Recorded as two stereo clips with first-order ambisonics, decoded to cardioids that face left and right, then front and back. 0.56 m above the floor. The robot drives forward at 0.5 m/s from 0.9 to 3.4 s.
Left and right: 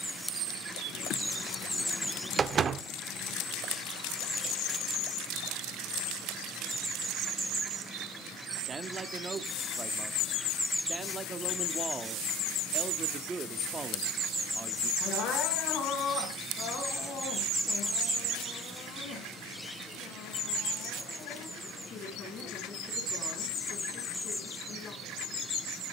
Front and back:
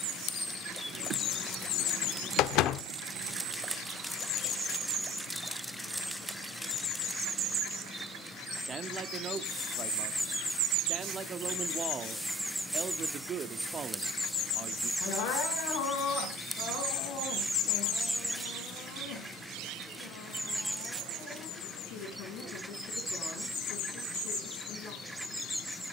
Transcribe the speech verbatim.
Stand like an oak, cried Martin. Stand like a Roman wall. Eldred the Good is fallen. Are you coming?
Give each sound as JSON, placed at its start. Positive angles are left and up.
{"t": 2.4, "sound": "a door slam", "azimuth_deg": -25, "distance_m": 0.8}
{"t": 8.7, "sound": "a man speaking", "azimuth_deg": -140, "distance_m": 0.7}
{"t": 15.0, "sound": "crying", "azimuth_deg": 40, "distance_m": 6.0}
{"t": 21.9, "sound": "a woman speaking", "azimuth_deg": 30, "distance_m": 6.5}